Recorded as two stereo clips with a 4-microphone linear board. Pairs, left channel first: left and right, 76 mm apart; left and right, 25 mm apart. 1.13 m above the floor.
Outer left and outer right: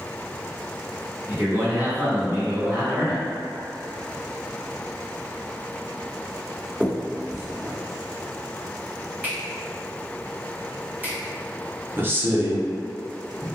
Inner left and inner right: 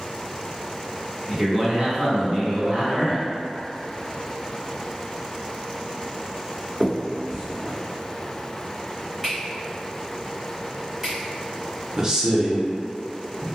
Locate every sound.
1.3 s a man speaking: 30° right (ahead or behind), 1.0 m
6.8 s a finger snap: 25° right (ahead or behind), 1.1 m
12.0 s a man speaking: 25° right (ahead or behind), 0.6 m